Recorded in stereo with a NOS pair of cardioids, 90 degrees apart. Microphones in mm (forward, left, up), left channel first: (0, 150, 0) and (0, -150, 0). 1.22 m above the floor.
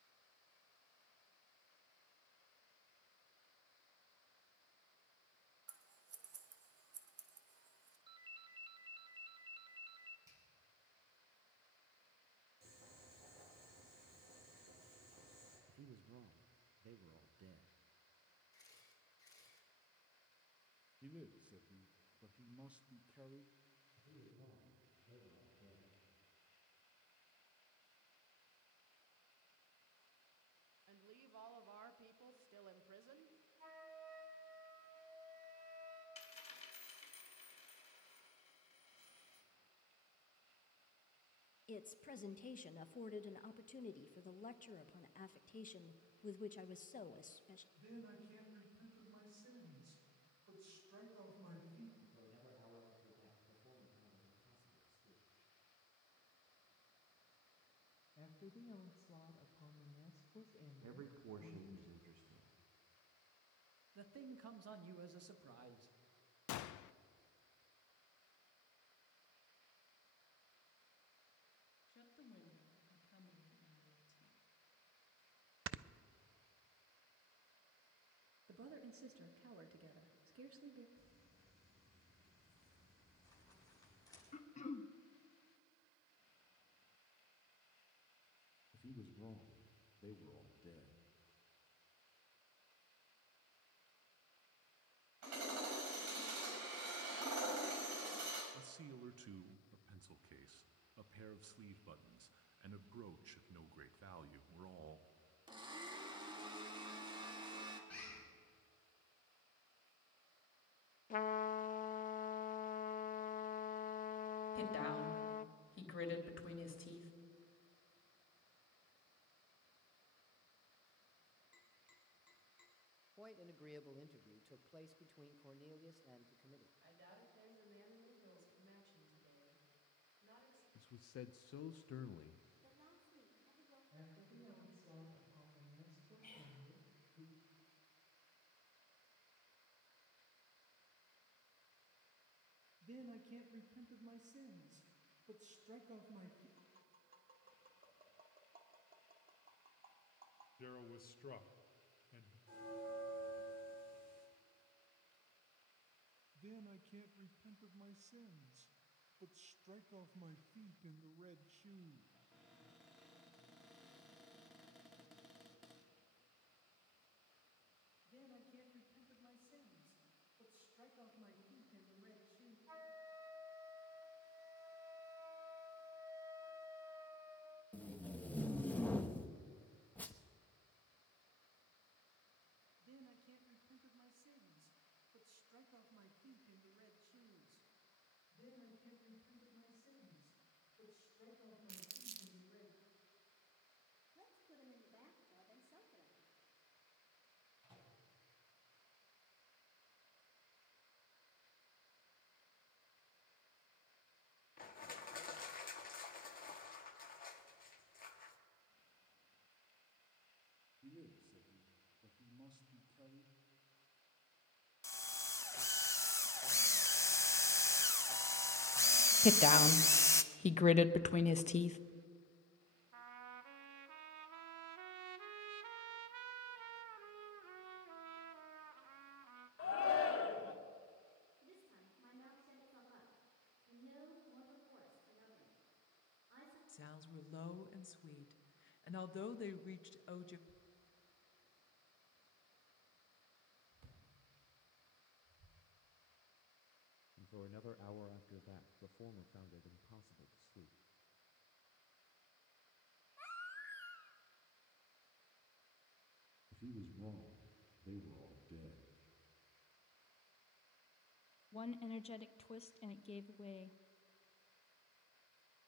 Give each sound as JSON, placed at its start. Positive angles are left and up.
{"t": 5.7, "sound": "scissors", "azimuth_deg": -50, "distance_m": 1.3}
{"t": 8.1, "sound": "a ringtone", "azimuth_deg": -15, "distance_m": 1.1}
{"t": 10.3, "sound": "a finger snap", "azimuth_deg": -10, "distance_m": 6.0}
{"t": 12.6, "sound": "boiling", "azimuth_deg": -45, "distance_m": 8.0}
{"t": 15.7, "sound": "a man speaking", "azimuth_deg": -50, "distance_m": 0.8}
{"t": 18.5, "sound": "a camera shutter", "azimuth_deg": 10, "distance_m": 3.5}
{"t": 21.0, "sound": "a man speaking", "azimuth_deg": -5, "distance_m": 0.9}
{"t": 24.0, "sound": "a man speaking", "azimuth_deg": -35, "distance_m": 8.5}
{"t": 30.9, "sound": "a woman speaking", "azimuth_deg": -65, "distance_m": 1.1}
{"t": 33.6, "sound": "a flute", "azimuth_deg": -25, "distance_m": 5.5}
{"t": 36.1, "sound": "a dropped coin", "azimuth_deg": 20, "distance_m": 3.5}
{"t": 41.7, "sound": "a woman speaking", "azimuth_deg": 25, "distance_m": 1.0}
{"t": 47.7, "sound": "a man speaking", "azimuth_deg": -60, "distance_m": 7.0}
{"t": 52.0, "sound": "a man speaking", "azimuth_deg": -25, "distance_m": 8.0}
{"t": 58.2, "sound": "a woman speaking", "azimuth_deg": 20, "distance_m": 1.4}
{"t": 60.8, "sound": "a man speaking", "azimuth_deg": -65, "distance_m": 1.3}
{"t": 64.0, "sound": "a man speaking", "azimuth_deg": -50, "distance_m": 1.4}
{"t": 66.5, "sound": "a gunshot", "azimuth_deg": 70, "distance_m": 0.6}
{"t": 71.9, "sound": "a woman speaking", "azimuth_deg": 35, "distance_m": 2.5}
{"t": 75.7, "sound": "snoring", "azimuth_deg": -45, "distance_m": 0.5}
{"t": 78.5, "sound": "a woman speaking", "azimuth_deg": -45, "distance_m": 2.0}
{"t": 81.0, "sound": "crumpling", "azimuth_deg": 10, "distance_m": 7.5}
{"t": 84.3, "sound": "throat clearing", "azimuth_deg": 25, "distance_m": 1.0}
{"t": 88.7, "sound": "a man speaking", "azimuth_deg": 15, "distance_m": 1.9}
{"t": 95.2, "sound": "hammering", "azimuth_deg": -65, "distance_m": 6.5}
{"t": 98.5, "sound": "a man speaking", "azimuth_deg": -50, "distance_m": 1.0}
{"t": 105.5, "sound": "a blender", "azimuth_deg": -15, "distance_m": 2.0}
{"t": 107.9, "sound": "a bird", "azimuth_deg": 5, "distance_m": 5.0}
{"t": 111.1, "sound": "a trumpet", "azimuth_deg": 25, "distance_m": 0.5}
{"t": 114.5, "sound": "a woman speaking", "azimuth_deg": 40, "distance_m": 3.0}
{"t": 121.5, "sound": "tapping", "azimuth_deg": -5, "distance_m": 5.0}
{"t": 123.2, "sound": "a man speaking", "azimuth_deg": 0, "distance_m": 0.7}
{"t": 126.8, "sound": "a woman speaking", "azimuth_deg": -35, "distance_m": 5.0}
{"t": 130.8, "sound": "a man speaking", "azimuth_deg": 50, "distance_m": 0.7}
{"t": 132.6, "sound": "a woman speaking", "azimuth_deg": -20, "distance_m": 4.5}
{"t": 133.9, "sound": "a woman speaking", "azimuth_deg": -15, "distance_m": 4.5}
{"t": 136.2, "sound": "whispering", "azimuth_deg": 25, "distance_m": 7.0}
{"t": 142.8, "sound": "a man speaking", "azimuth_deg": -25, "distance_m": 2.0}
{"t": 146.6, "sound": "tapping", "azimuth_deg": -30, "distance_m": 1.7}
{"t": 150.6, "sound": "a man speaking", "azimuth_deg": 30, "distance_m": 1.3}
{"t": 152.5, "sound": "a bell", "azimuth_deg": -30, "distance_m": 6.0}
{"t": 156.3, "sound": "a man speaking", "azimuth_deg": -20, "distance_m": 0.7}
{"t": 162.1, "sound": "a cupboard door", "azimuth_deg": 0, "distance_m": 2.5}
{"t": 168.1, "sound": "a man speaking", "azimuth_deg": -5, "distance_m": 7.5}
{"t": 172.7, "sound": "a flute", "azimuth_deg": -10, "distance_m": 1.2}
{"t": 177.7, "sound": "tape being pulled", "azimuth_deg": 5, "distance_m": 1.0}
{"t": 182.8, "sound": "a man speaking", "azimuth_deg": -55, "distance_m": 1.9}
{"t": 188.3, "sound": "a man speaking", "azimuth_deg": 30, "distance_m": 4.0}
{"t": 191.7, "sound": "crumpling", "azimuth_deg": -55, "distance_m": 1.0}
{"t": 194.2, "sound": "a woman speaking", "azimuth_deg": -10, "distance_m": 3.0}
{"t": 197.6, "sound": "a microwave", "azimuth_deg": -15, "distance_m": 7.0}
{"t": 204.6, "sound": "crushing", "azimuth_deg": 25, "distance_m": 1.7}
{"t": 210.8, "sound": "a man speaking", "azimuth_deg": -15, "distance_m": 1.9}
{"t": 214.8, "sound": "a drill", "azimuth_deg": 10, "distance_m": 0.6}
{"t": 219.2, "sound": "a woman speaking", "azimuth_deg": 20, "distance_m": 0.8}
{"t": 222.9, "sound": "a trumpet", "azimuth_deg": -65, "distance_m": 0.9}
{"t": 229.6, "sound": "a shout", "azimuth_deg": 45, "distance_m": 2.5}
{"t": 231.4, "sound": "a woman speaking", "azimuth_deg": -40, "distance_m": 4.0}
{"t": 236.7, "sound": "a woman speaking", "azimuth_deg": 40, "distance_m": 1.1}
{"t": 240.5, "sound": "a thud", "azimuth_deg": -65, "distance_m": 2.0}
{"t": 247.2, "sound": "a man speaking", "azimuth_deg": 55, "distance_m": 0.6}
{"t": 253.2, "sound": "a baby crying", "azimuth_deg": 5, "distance_m": 1.5}
{"t": 256.5, "sound": "a man speaking", "azimuth_deg": -15, "distance_m": 1.6}
{"t": 261.5, "sound": "a woman speaking", "azimuth_deg": 20, "distance_m": 0.8}